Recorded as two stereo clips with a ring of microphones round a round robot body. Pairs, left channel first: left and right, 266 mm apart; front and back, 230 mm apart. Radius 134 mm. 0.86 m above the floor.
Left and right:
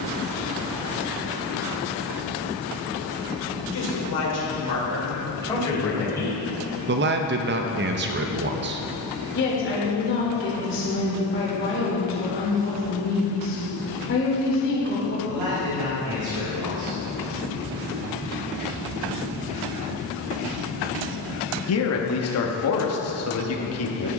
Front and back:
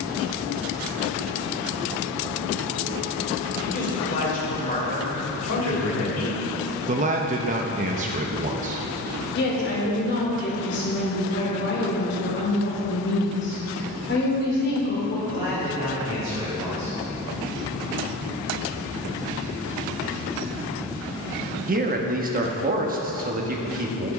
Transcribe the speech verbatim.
The lad did not answer at once. Yet I do not take this man the right violence or unlawful means. I only think of what the lad did not answer at once. Here at least are forests so that you can keep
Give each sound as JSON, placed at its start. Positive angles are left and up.
{"t": 3.6, "sound": "a man speaking", "azimuth_deg": 55, "distance_m": 3.0}
{"t": 5.3, "sound": "a man speaking", "azimuth_deg": 15, "distance_m": 3.0}
{"t": 6.9, "sound": "a man speaking", "azimuth_deg": -130, "distance_m": 0.6}
{"t": 9.3, "sound": "a woman speaking", "azimuth_deg": 40, "distance_m": 3.0}
{"t": 15.3, "sound": "a man speaking", "azimuth_deg": -105, "distance_m": 2.0}
{"t": 21.7, "sound": "a man speaking", "azimuth_deg": 125, "distance_m": 1.1}